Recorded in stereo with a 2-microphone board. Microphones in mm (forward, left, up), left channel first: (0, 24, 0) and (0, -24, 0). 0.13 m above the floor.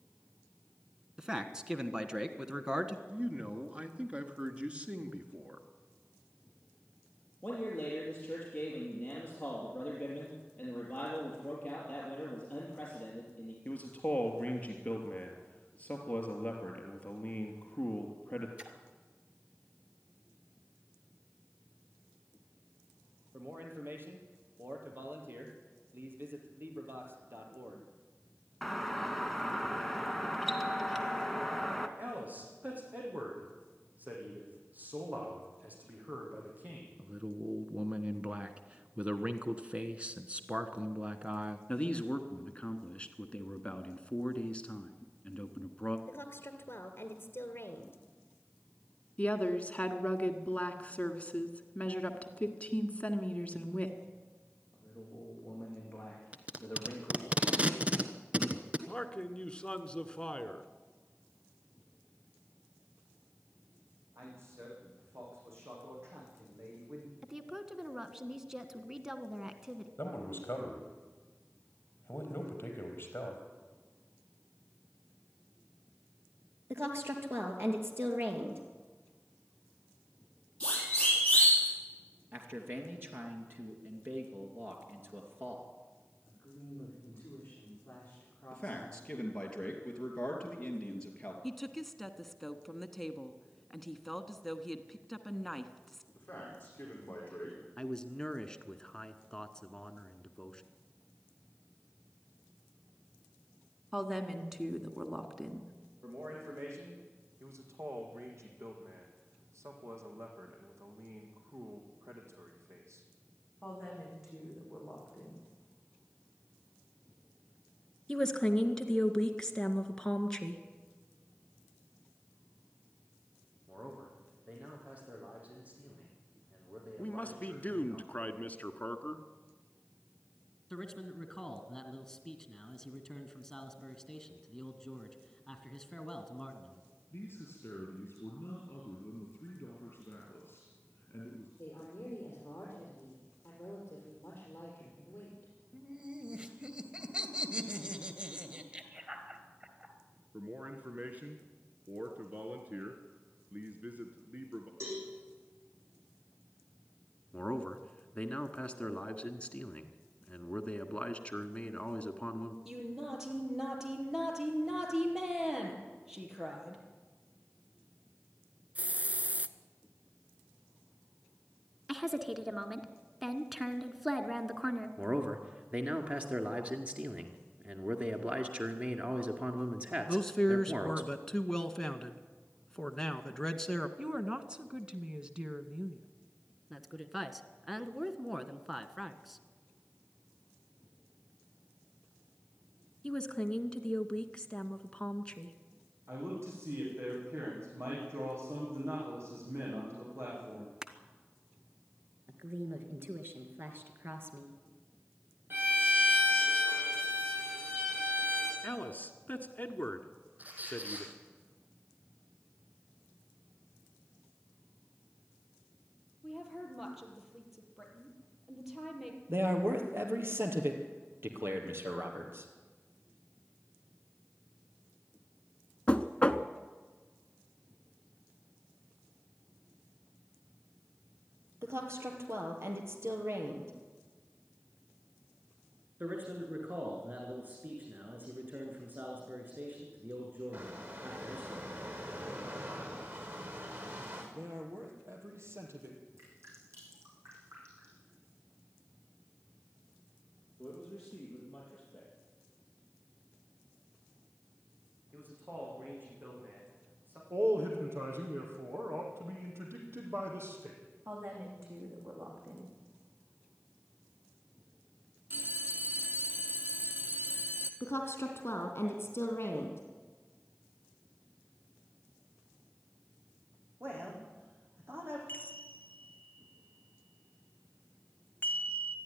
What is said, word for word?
The facts given by Drake with regard to... You know, I think I've heard you sing before. One year later, his church gave a unanimous call to Brother Goodman, and the revival which broke out that winter was unprecedented in the... He was a tall, green-cheeked built man, supple as a leopard and with a lean, cruel, predator. For more information or to volunteer, please visit LibriVox dot org. Alice, that's Edward, said Edith, so loud as to be heard by the king. A little old woman in black, with a wrinkled face and sparkling black eyes. Now these workmen accomplished what they were about in four days' time, and opened a broad... The clock struck twelve, and it still rained. The others had rugged black services, measured up to fifteen centimeters in width. A little old woman in black, with a wrinkled... Hearken, you sons of fire. I'm certain the fox was shot or trapped in Lady Win. At the approach of an eruption, these jets would redouble their activity. Someone was covered, and with no particular stealth. The clock struck twelve, and it still rained. After vainly trying to inveigle Locke into a fall, a gleam of intuition flashed across... The facts given by Drake with regard to the Indians of California. He took his stethoscope from the table, and he felt as though he had picked up a knife. The facts given by Drake. I was nourished with high thoughts of honor and devotion. All them in two that were locked in. For more information, he was a tall, rangy built man, supple as a leopard and with a lean, cruel, predatory face. All them in two that were locked in. He was clinging to the oblique stem of a palm tree. Moreover, they now passed their lives in stealing, and were they... We must be doomed, cried Mister Parker. Sir Richmond recalled that little speech now as he returned from Salisbury Station to the Old George after his farewell to Martinham. These hesperides were none other than the three daughters of Atlas, and it was... They are nearly as large as we, and relatively much lighter in weight. For more information, or to volunteer, please visit LibriVox. Moreover, they now passed their lives in stealing, and were they obliged to remain always upon one... You naughty, naughty, naughty, naughty man! She cried. I hesitated a moment, then turned and fled round the corner. Moreover, they now passed their lives in stealing, and were they obliged to remain always upon women's hats? Those fears are but too well founded, for now the dread Sarah... You are not so good to me as dear Amelia. That's good advice, and worth more than five francs. He was clinging to the oblique stem of a palm tree. I looked to see if their appearance might draw some of the Nautilus's men onto the platform. A gleam of intuition flashed across me. Alice, that's Edward, said Edith. We have heard much of the fleets of Britain, and the time may... They are worth every cent of it, declared Mister Roberts. The clock struck twelve, and it still rained. Sir Richmond recalled that little speech now as he returned from Salisbury Station to the Old George. They are worth every cent of it. So it was received with much respect. He was a tall, rangy built man. All hypnotizing, therefore, ought to be interdicted by the state. All them in two that were locked in. The clock struck twelve, and it still rained. Well, I thought I...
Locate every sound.
1.2 s a man speaking: 15° right (ahead or behind), 1.2 m
3.1 s a man speaking: 25° right (ahead or behind), 1.7 m
7.4 s a man speaking: 25° left (ahead or behind), 4 m
13.7 s a man speaking: 30° left (ahead or behind), 2.5 m
18.6 s a splash: 30° right (ahead or behind), 2.5 m
23.3 s a man speaking: 50° right (ahead or behind), 3.5 m
28.6 s a doorbell: centre (ahead or behind), 1.6 m
32.0 s a man speaking: 35° right (ahead or behind), 6 m
37.0 s a man speaking: 25° right (ahead or behind), 1.2 m
41.7 s a man speaking: 25° left (ahead or behind), 1.5 m
46.1 s a woman speaking: 50° left (ahead or behind), 2 m
49.2 s a woman speaking: 30° left (ahead or behind), 1.5 m
54.7 s a man speaking: 20° left (ahead or behind), 8 m
56.3 s tape being pulled: 25° right (ahead or behind), 1.0 m
58.9 s a man speaking: 20° left (ahead or behind), 1.3 m
64.2 s a man speaking: 70° right (ahead or behind), 8.5 m
67.2 s a woman speaking: 10° right (ahead or behind), 1.1 m
70.0 s a man speaking: 50° left (ahead or behind), 4.5 m
76.7 s a woman speaking: 60° right (ahead or behind), 3 m
80.6 s a siren: 25° left (ahead or behind), 7 m; by 81.7 s 30° left (ahead or behind), 7.5 m
82.3 s a man speaking: 50° right (ahead or behind), 2.5 m
86.3 s a woman speaking: 35° left (ahead or behind), 8 m
88.5 s a man speaking: 20° left (ahead or behind), 2.5 m
91.4 s a woman speaking: 5° left (ahead or behind), 1.1 m
96.2 s a man speaking: 35° left (ahead or behind), 9.5 m
97.8 s a man speaking: 15° left (ahead or behind), 1.2 m
103.9 s a woman speaking: 5° right (ahead or behind), 1.7 m
106.0 s a man speaking: 75° right (ahead or behind), 6.5 m
107.4 s a man speaking: 75° right (ahead or behind), 4.5 m
113.6 s a woman speaking: 5° right (ahead or behind), 9 m
118.1 s a woman speaking: 15° left (ahead or behind), 1.8 m
123.7 s a man speaking: 30° right (ahead or behind), 6.5 m
127.0 s a man speaking: 35° left (ahead or behind), 1.2 m
130.7 s a man speaking: 10° left (ahead or behind), 1.9 m
137.1 s a man speaking: 55° left (ahead or behind), 3 m
141.6 s a woman speaking: 40° left (ahead or behind), 4.5 m
145.7 s laughter: 25° right (ahead or behind), 2.5 m
150.3 s a man speaking: 35° right (ahead or behind), 1.6 m
154.8 s a cowbell: 65° right (ahead or behind), 8.5 m
157.3 s a man speaking: 25° left (ahead or behind), 1.4 m
162.7 s a woman speaking: 10° right (ahead or behind), 4.5 m
168.8 s a hiss: 35° right (ahead or behind), 0.7 m
171.9 s a woman speaking: 5° right (ahead or behind), 1.4 m
175.0 s a man speaking: 30° right (ahead or behind), 2 m
180.1 s a man speaking: 10° left (ahead or behind), 1.3 m
184.0 s a woman speaking: 20° right (ahead or behind), 1.1 m
186.7 s a woman speaking: centre (ahead or behind), 1.2 m
193.0 s a woman speaking: 20° left (ahead or behind), 1.3 m
196.1 s a man speaking: 70° right (ahead or behind), 6.5 m
200.8 s crushing: 15° right (ahead or behind), 1.1 m
202.3 s a woman speaking: 55° right (ahead or behind), 2.5 m
205.5 s a violin: 50° right (ahead or behind), 8 m
208.6 s a man speaking: 35° left (ahead or behind), 1.4 m
210.4 s a squeak: 40° right (ahead or behind), 7 m
216.2 s a woman speaking: 5° right (ahead or behind), 4 m
219.3 s a man speaking: 55° right (ahead or behind), 3 m
225.9 s knocking: 25° left (ahead or behind), 0.9 m
231.6 s a woman speaking: 65° right (ahead or behind), 3.5 m
236.0 s a man speaking: 45° right (ahead or behind), 8 m
240.5 s a squeak: 50° right (ahead or behind), 5.5 m
244.3 s a man speaking: 65° right (ahead or behind), 3.5 m
246.2 s dripping: 75° right (ahead or behind), 8 m
250.6 s a man speaking: 20° left (ahead or behind), 4.5 m
255.1 s a man speaking: 40° right (ahead or behind), 9 m
257.3 s a man speaking: 60° right (ahead or behind), 4.5 m
261.1 s a woman speaking: 70° right (ahead or behind), 8 m
265.3 s a bell: 45° right (ahead or behind), 1.6 m
267.8 s a woman speaking: 55° left (ahead or behind), 4 m
273.8 s a woman speaking: 55° right (ahead or behind), 6.5 m
275.3 s a chime: 40° left (ahead or behind), 1.4 m